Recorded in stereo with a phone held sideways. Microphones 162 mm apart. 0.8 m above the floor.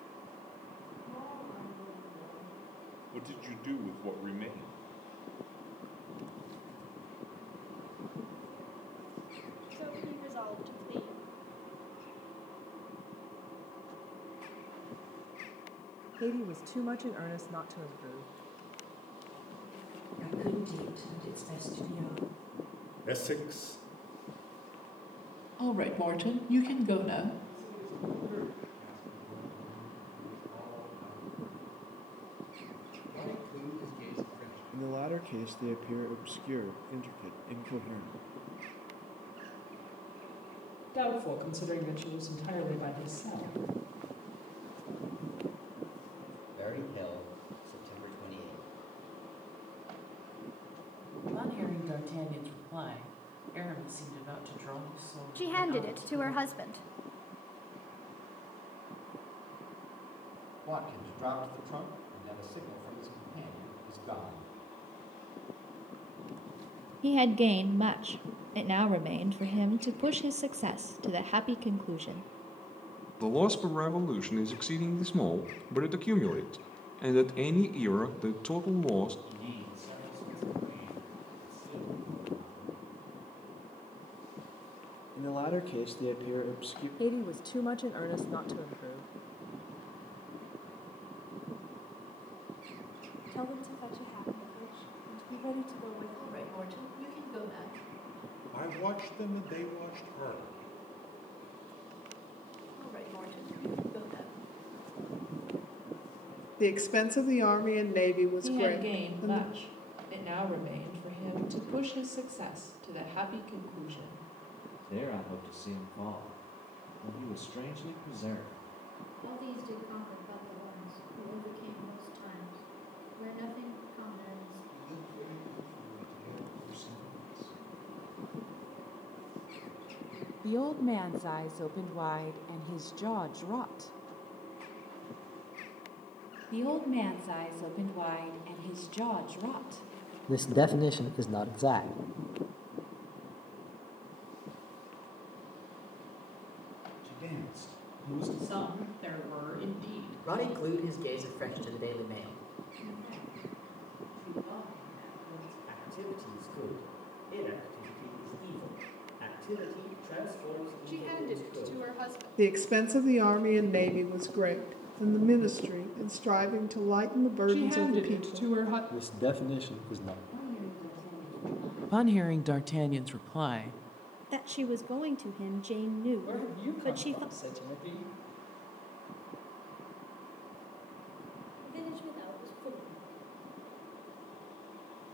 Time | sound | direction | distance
1.0 | a woman speaking | 15° left (ahead or behind) | 6.5 m
3.1 | a man speaking | 60° right (ahead or behind) | 1.4 m
9.8 | a woman speaking | 40° right (ahead or behind) | 1.7 m
16.2 | a woman speaking | 20° right (ahead or behind) | 0.7 m
20.2 | a woman speaking | 10° left (ahead or behind) | 5.5 m
23.1 | a man speaking | 80° left | 2 m
25.6 | a woman speaking | 60° left (ahead or behind) | 1.9 m
27.5 | a man speaking | 45° right (ahead or behind) | 8.5 m
33.1 | a man speaking | 80° left | 6 m
34.7 | a man speaking | 55° right (ahead or behind) | 0.7 m
40.9 | a woman speaking | 85° left | 4 m
46.6 | a man speaking | 45° left (ahead or behind) | 3.5 m
51.3 | a woman speaking | 15° right (ahead or behind) | 4.5 m
55.4 | a woman speaking | 10° left (ahead or behind) | 0.8 m
60.6 | a man speaking | 35° right (ahead or behind) | 5 m
67.0 | a woman speaking | 45° right (ahead or behind) | 0.6 m
73.2 | a man speaking | 5° left (ahead or behind) | 1.0 m
79.2 | a man speaking | 45° right (ahead or behind) | 8.5 m
85.2 | a man speaking | 35° left (ahead or behind) | 1.2 m
87.0 | a woman speaking | 30° left (ahead or behind) | 0.7 m
93.3 | a woman speaking | 35° left (ahead or behind) | 2.5 m
96.2 | a woman speaking | centre (ahead or behind) | 8 m
98.5 | a man speaking | 80° left | 2.5 m
102.8 | a woman speaking | 15° left (ahead or behind) | 3 m
106.6 | a woman speaking | 55° left (ahead or behind) | 1.1 m
108.4 | a woman speaking | 50° right (ahead or behind) | 3 m
114.9 | a man speaking | 50° left (ahead or behind) | 1.4 m
119.2 | a woman speaking | 75° right (ahead or behind) | 5 m
124.7 | a man speaking | 60° right (ahead or behind) | 7 m
130.4 | a woman speaking | 25° left (ahead or behind) | 0.6 m
136.5 | a woman speaking | 55° left (ahead or behind) | 1.7 m
140.3 | a man speaking | 30° left (ahead or behind) | 0.7 m
147.0 | a man speaking | 45° left (ahead or behind) | 6.5 m
148.4 | a woman speaking | 50° right (ahead or behind) | 9.5 m
150.2 | a man speaking | 20° left (ahead or behind) | 4.5 m
152.8 | a woman speaking | 75° right (ahead or behind) | 9.5 m
155.7 | a man speaking | 80° left | 6.5 m
160.9 | a woman speaking | 70° right (ahead or behind) | 2 m
162.4 | a woman speaking | 55° right (ahead or behind) | 0.8 m
167.5 | a woman speaking | 40° right (ahead or behind) | 1.3 m
168.9 | a man speaking | 40° left (ahead or behind) | 1.2 m
170.2 | a woman speaking | 65° left (ahead or behind) | 3 m
171.8 | a woman speaking | centre (ahead or behind) | 0.5 m
174.3 | a woman speaking | 50° right (ahead or behind) | 0.7 m
176.2 | a woman speaking | 55° left (ahead or behind) | 3.5 m
181.6 | a woman speaking | 70° right (ahead or behind) | 3.5 m